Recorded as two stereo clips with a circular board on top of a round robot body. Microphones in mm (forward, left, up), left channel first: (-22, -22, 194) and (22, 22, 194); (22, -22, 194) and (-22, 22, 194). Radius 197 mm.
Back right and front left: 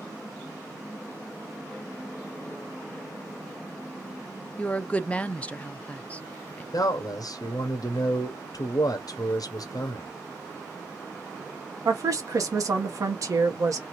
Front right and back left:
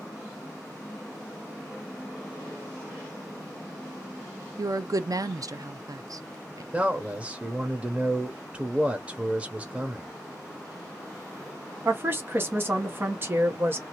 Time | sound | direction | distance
4.6 | a woman speaking | 155° left | 0.6 m
6.7 | a man speaking | 150° right | 0.8 m
11.8 | a woman speaking | 80° left | 1.0 m